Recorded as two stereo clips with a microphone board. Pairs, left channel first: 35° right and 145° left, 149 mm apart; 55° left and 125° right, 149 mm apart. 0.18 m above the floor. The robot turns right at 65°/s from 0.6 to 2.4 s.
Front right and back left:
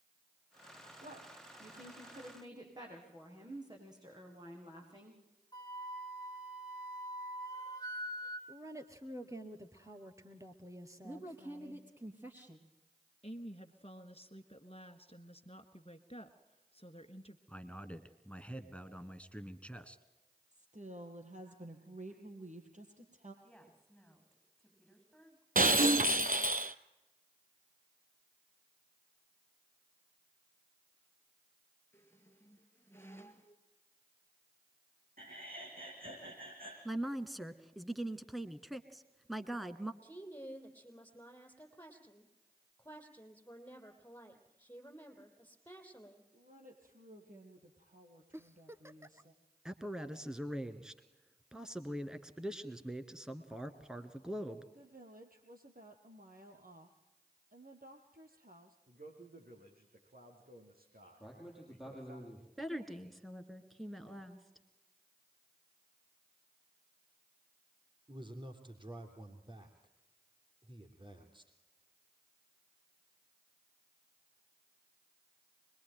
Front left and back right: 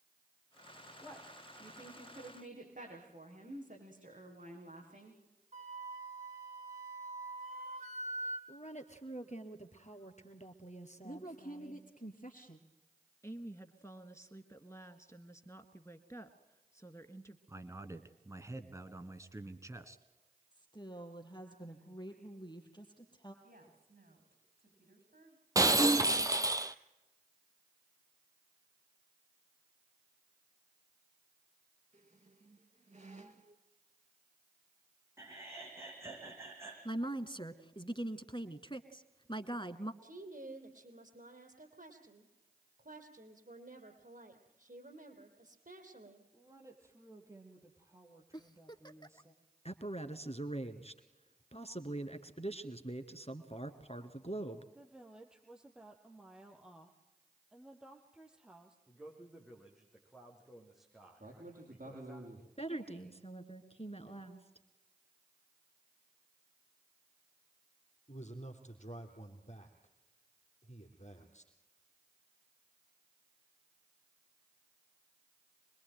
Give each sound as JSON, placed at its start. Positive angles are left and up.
{"t": 1.0, "sound": "a woman speaking", "azimuth_deg": 120, "distance_m": 7.0}
{"t": 5.5, "sound": "a flute", "azimuth_deg": -95, "distance_m": 2.5}
{"t": 8.5, "sound": "a woman speaking", "azimuth_deg": 80, "distance_m": 2.5}
{"t": 11.0, "sound": "a woman speaking", "azimuth_deg": 80, "distance_m": 3.0}
{"t": 13.2, "sound": "a woman speaking", "azimuth_deg": -5, "distance_m": 1.5}
{"t": 17.5, "sound": "a man speaking", "azimuth_deg": -100, "distance_m": 1.3}
{"t": 20.5, "sound": "a woman speaking", "azimuth_deg": 115, "distance_m": 4.0}
{"t": 23.4, "sound": "a woman speaking", "azimuth_deg": -120, "distance_m": 9.5}
{"t": 25.6, "sound": "breaking glass", "azimuth_deg": 170, "distance_m": 0.7}
{"t": 31.9, "sound": "a squeak", "azimuth_deg": -105, "distance_m": 2.0}
{"t": 35.2, "sound": "laughter", "azimuth_deg": 165, "distance_m": 8.0}
{"t": 36.9, "sound": "a woman speaking", "azimuth_deg": 60, "distance_m": 1.2}
{"t": 40.0, "sound": "a woman speaking", "azimuth_deg": -110, "distance_m": 4.0}
{"t": 46.3, "sound": "a woman speaking", "azimuth_deg": 165, "distance_m": 4.5}
{"t": 48.3, "sound": "a giggle", "azimuth_deg": 90, "distance_m": 0.6}
{"t": 49.6, "sound": "a man speaking", "azimuth_deg": 65, "distance_m": 1.6}
{"t": 54.8, "sound": "a woman speaking", "azimuth_deg": 150, "distance_m": 3.5}
{"t": 58.9, "sound": "a man speaking", "azimuth_deg": 150, "distance_m": 6.5}
{"t": 61.2, "sound": "a man speaking", "azimuth_deg": -125, "distance_m": 5.0}
{"t": 62.6, "sound": "a woman speaking", "azimuth_deg": 55, "distance_m": 2.0}
{"t": 68.1, "sound": "a man speaking", "azimuth_deg": 90, "distance_m": 3.5}